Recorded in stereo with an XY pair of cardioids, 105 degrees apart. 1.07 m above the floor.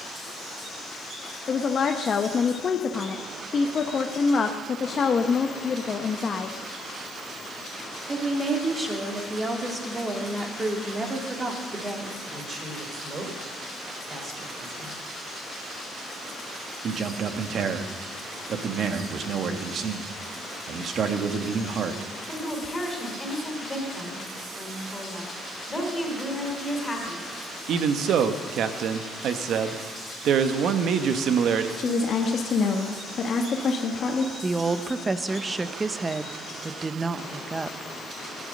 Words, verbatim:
It was a large shell with many points upon it. These were quartz and rock, but the shell was most beautiful inside. And we may be sure that the eldest boy in that group never forgot the day when she smoked. He jumped up in terror, but the mare was nowhere to be seen, and he started with a beating heart. And will perish an innocent victim, exclaimed Hilda. Though he is ruined, he is happy. Even so, Captain, I said, there is one major similarity. She was anxious to know, but asked the question partly. The old professor shook his head, but did not look up.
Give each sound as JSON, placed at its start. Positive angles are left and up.
{"t": 1.5, "sound": "a woman speaking", "azimuth_deg": 45, "distance_m": 1.0}
{"t": 8.1, "sound": "a woman speaking", "azimuth_deg": -25, "distance_m": 2.5}
{"t": 12.3, "sound": "a woman speaking", "azimuth_deg": -45, "distance_m": 4.5}
{"t": 16.8, "sound": "a man speaking", "azimuth_deg": -55, "distance_m": 1.5}
{"t": 22.3, "sound": "a woman speaking", "azimuth_deg": 20, "distance_m": 4.5}
{"t": 27.7, "sound": "a man speaking", "azimuth_deg": -65, "distance_m": 1.1}
{"t": 31.8, "sound": "a woman speaking", "azimuth_deg": 55, "distance_m": 1.5}
{"t": 34.4, "sound": "a woman speaking", "azimuth_deg": -20, "distance_m": 0.8}